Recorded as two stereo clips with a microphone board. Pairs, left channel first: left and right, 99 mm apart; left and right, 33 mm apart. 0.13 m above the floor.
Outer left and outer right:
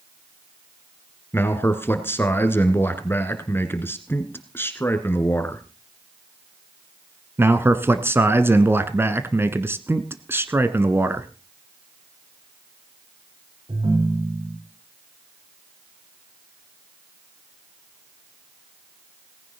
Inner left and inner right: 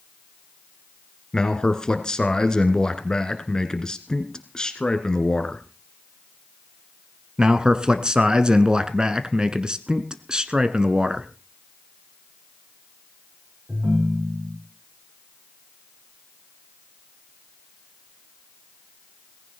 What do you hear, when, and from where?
1.3 s a man speaking: 25° left (ahead or behind), 1.8 m
7.4 s a man speaking: 25° right (ahead or behind), 1.1 m
13.7 s a ringtone: 80° right, 6 m